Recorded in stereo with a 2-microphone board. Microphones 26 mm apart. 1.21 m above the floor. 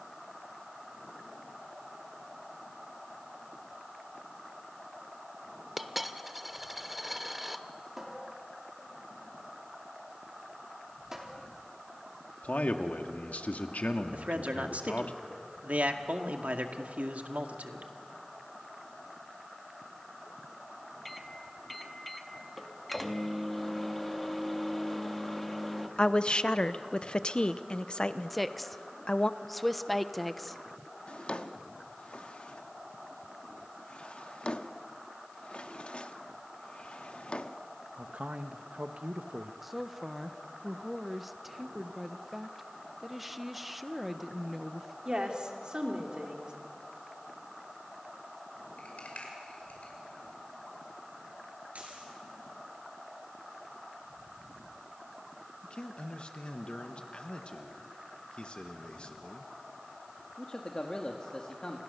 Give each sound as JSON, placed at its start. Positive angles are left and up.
{"t": 5.8, "sound": "a dropped coin", "side_deg": -5, "distance_m": 1.1}
{"t": 8.0, "sound": "a cupboard door", "side_deg": -20, "distance_m": 3.5}
{"t": 12.4, "sound": "a man speaking", "side_deg": 85, "distance_m": 1.8}
{"t": 14.1, "sound": "a man speaking", "side_deg": -85, "distance_m": 1.9}
{"t": 21.1, "sound": "a microwave", "side_deg": 5, "distance_m": 1.9}
{"t": 26.0, "sound": "a woman speaking", "side_deg": 40, "distance_m": 0.8}
{"t": 28.3, "sound": "a woman speaking", "side_deg": 5, "distance_m": 1.0}
{"t": 31.1, "sound": "a drawer", "side_deg": 50, "distance_m": 0.8}
{"t": 38.0, "sound": "a man speaking", "side_deg": -60, "distance_m": 1.1}
{"t": 39.6, "sound": "a woman speaking", "side_deg": -5, "distance_m": 1.1}
{"t": 45.0, "sound": "a woman speaking", "side_deg": -35, "distance_m": 3.0}
{"t": 48.8, "sound": "a rattle", "side_deg": 70, "distance_m": 6.0}
{"t": 51.8, "sound": "a dropped coin", "side_deg": -65, "distance_m": 10.0}
{"t": 55.6, "sound": "a man speaking", "side_deg": 45, "distance_m": 1.4}
{"t": 60.4, "sound": "a man speaking", "side_deg": 35, "distance_m": 1.6}